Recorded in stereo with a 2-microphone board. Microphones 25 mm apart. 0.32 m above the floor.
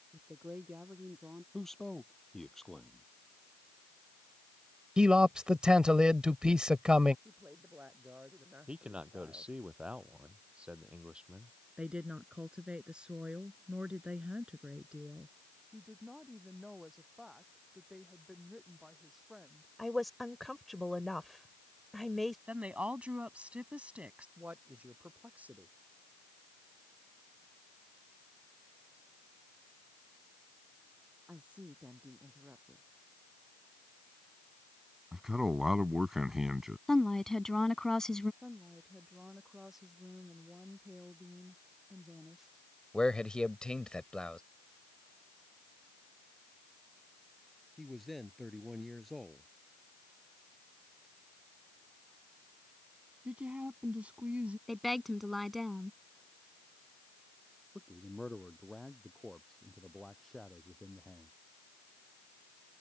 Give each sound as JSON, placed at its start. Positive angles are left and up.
{"t": 0.1, "sound": "a woman speaking", "side_deg": -70}
{"t": 1.5, "sound": "a man speaking", "side_deg": 10}
{"t": 5.0, "sound": "a man speaking", "side_deg": -35}
{"t": 7.2, "sound": "a woman speaking", "side_deg": -75}
{"t": 8.7, "sound": "a man speaking", "side_deg": -45}
{"t": 11.8, "sound": "a woman speaking", "side_deg": -45}
{"t": 15.7, "sound": "a woman speaking", "side_deg": -10}
{"t": 19.8, "sound": "a woman speaking", "side_deg": 5}
{"t": 22.5, "sound": "a woman speaking", "side_deg": -60}
{"t": 24.4, "sound": "a man speaking", "side_deg": -80}
{"t": 31.3, "sound": "a woman speaking", "side_deg": -60}
{"t": 35.1, "sound": "a man speaking", "side_deg": -20}
{"t": 36.9, "sound": "a woman speaking", "side_deg": 25}
{"t": 38.4, "sound": "a woman speaking", "side_deg": -15}
{"t": 42.9, "sound": "a man speaking", "side_deg": 40}
{"t": 47.8, "sound": "a man speaking", "side_deg": 0}
{"t": 53.2, "sound": "a woman speaking", "side_deg": -60}
{"t": 54.7, "sound": "a woman speaking", "side_deg": 0}
{"t": 57.8, "sound": "a man speaking", "side_deg": 10}